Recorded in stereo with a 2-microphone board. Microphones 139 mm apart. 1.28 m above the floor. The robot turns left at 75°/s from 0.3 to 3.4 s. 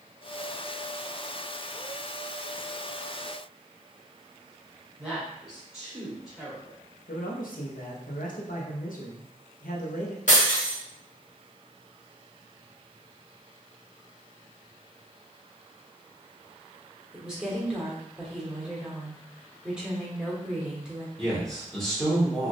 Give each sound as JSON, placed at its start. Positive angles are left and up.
{"t": 5.0, "sound": "a woman speaking", "side_deg": 0, "distance_m": 1.5}
{"t": 7.1, "sound": "a man speaking", "side_deg": 80, "distance_m": 0.9}
{"t": 10.3, "sound": "breaking glass", "side_deg": 60, "distance_m": 1.5}
{"t": 17.1, "sound": "a woman speaking", "side_deg": -5, "distance_m": 1.3}
{"t": 21.2, "sound": "a man speaking", "side_deg": 5, "distance_m": 1.3}